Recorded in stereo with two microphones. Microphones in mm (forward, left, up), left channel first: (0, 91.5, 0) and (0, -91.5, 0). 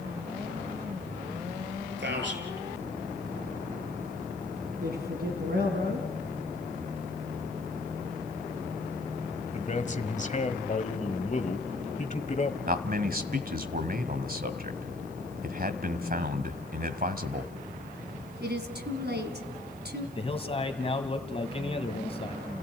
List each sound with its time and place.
2.0 s a man speaking: 75° right (ahead or behind), 6.5 m
4.8 s a man speaking: 60° right (ahead or behind), 2 m
9.5 s a man speaking: 40° left (ahead or behind), 1.2 m
12.7 s a man speaking: 55° right (ahead or behind), 1.4 m
18.4 s a woman speaking: 65° right (ahead or behind), 2.5 m
20.1 s a man speaking: 30° left (ahead or behind), 2 m